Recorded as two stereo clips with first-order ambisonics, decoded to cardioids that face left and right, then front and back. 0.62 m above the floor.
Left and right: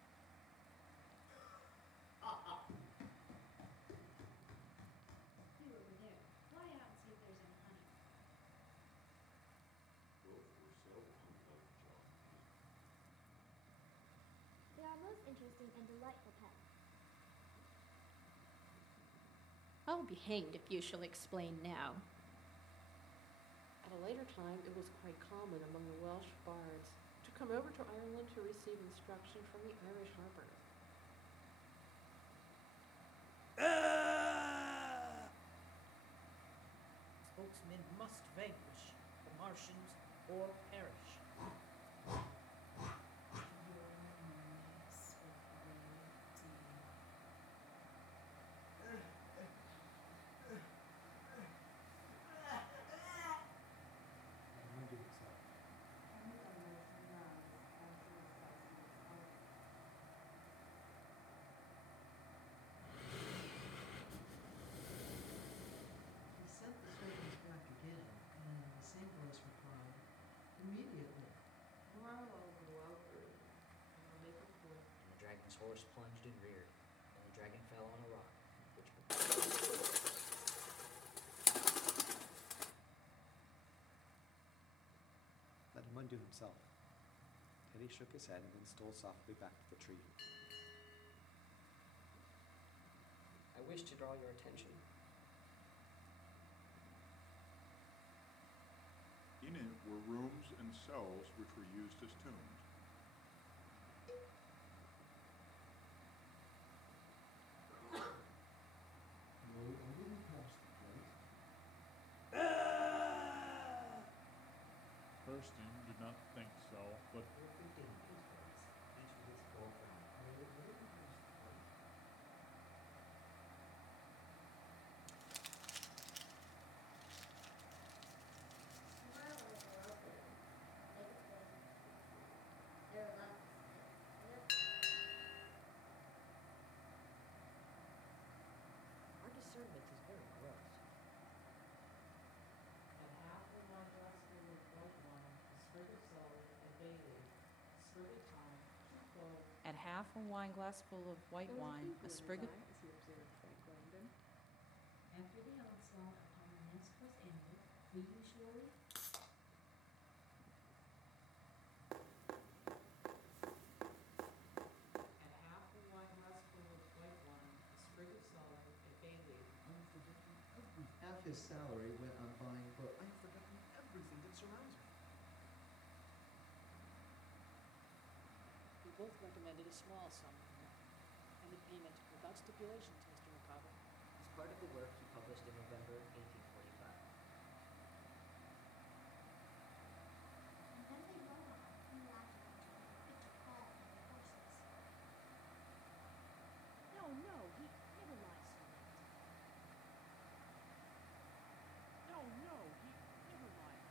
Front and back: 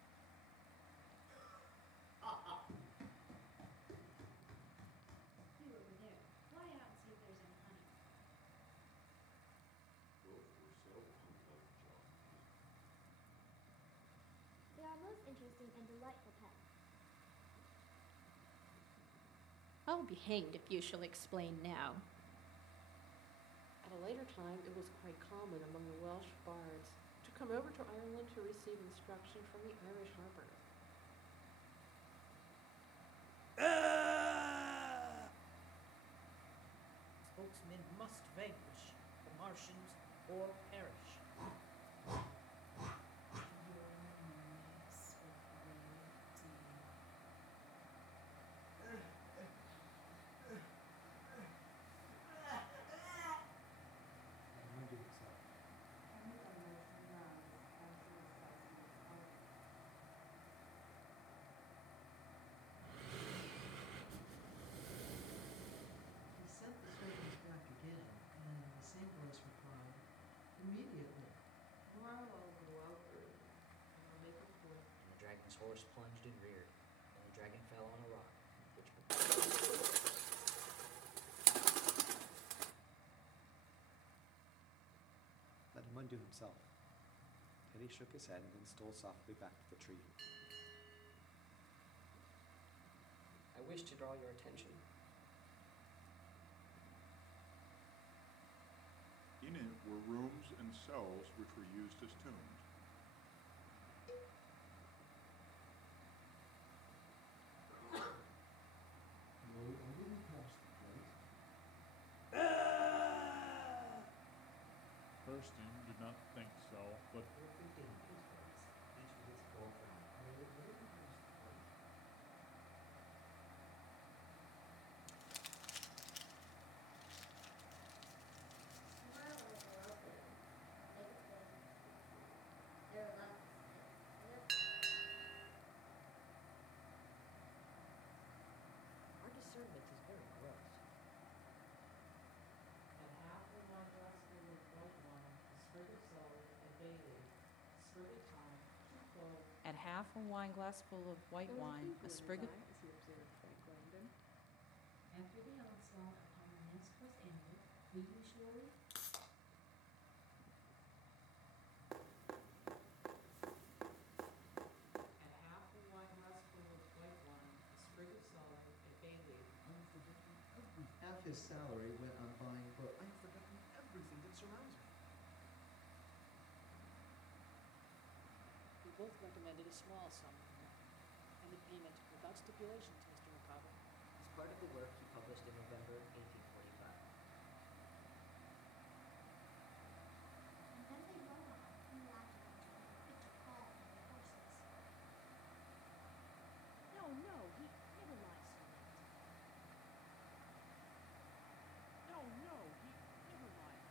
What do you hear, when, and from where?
1.3 s laughter: 90° left, 10 m; by 2.6 s 100° left, 8.5 m
2.7 s running footsteps: 90° left, 8 m; by 5.5 s 110° left, 10 m
5.6 s a woman speaking: 95° left, 8 m
10.2 s a man speaking: 100° left, 9 m
14.8 s a woman speaking: 85° right, 1.7 m
19.9 s a woman speaking: 165° right, 0.8 m
23.8 s a woman speaking: 125° right, 1.5 m
33.6 s a shout: 175° left, 0.6 m
37.2 s a man speaking: 125° right, 1.6 m
41.4 s a whoosh: 110° left, 9 m
43.5 s a woman speaking: 100° left, 5.5 m
48.8 s crying: 95° left, 10 m
54.5 s a man speaking: 40° left, 5 m
56.1 s a woman speaking: 115° left, 4 m
62.8 s breathing: 140° left, 3 m
66.4 s a woman speaking: 70° left, 7 m
71.8 s a woman speaking: 10° left, 5 m
75.0 s a man speaking: 130° left, 2.5 m
79.1 s a bird: 155° left, 0.8 m
85.7 s a man speaking: 85° left, 1.2 m
90.2 s a bell: 120° left, 8.5 m
93.5 s a man speaking: 110° left, 2.5 m
99.4 s a man speaking: 145° left, 1.4 m
104.1 s a cowbell: 20° left, 1.4 m
107.7 s a sneeze: 10° left, 5 m
109.4 s a man speaking: 70° left, 5 m
112.3 s a shout: 30° left, 1.5 m
115.3 s a man speaking: 25° left, 0.8 m
117.4 s a man speaking: 105° left, 9 m
120.1 s a man speaking: 105° left, 10 m
125.1 s crumpling: straight ahead, 1.2 m
129.0 s a woman speaking: 70° left, 8.5 m
134.5 s a bell: 105° left, 1.1 m
139.2 s a man speaking: 20° right, 2.5 m
143.0 s a woman speaking: 110° left, 7.5 m
149.6 s a woman speaking: straight ahead, 0.7 m
151.5 s a woman speaking: 25° left, 0.9 m
155.1 s a woman speaking: 115° left, 8 m
158.9 s a pop: 25° left, 2.5 m
161.9 s dripping: 120° right, 1.1 m
165.2 s a woman speaking: 55° left, 7 m
169.6 s a man speaking: 25° left, 5 m
171.0 s a man speaking: 25° left, 4.5 m
173.0 s a man speaking: 90° left, 2.5 m
178.8 s a man speaking: 150° right, 1.1 m
184.2 s a man speaking: straight ahead, 5.5 m
190.7 s a woman speaking: 95° left, 5.5 m
196.9 s a woman speaking: 20° right, 0.8 m
202.1 s a woman speaking: 50° right, 0.9 m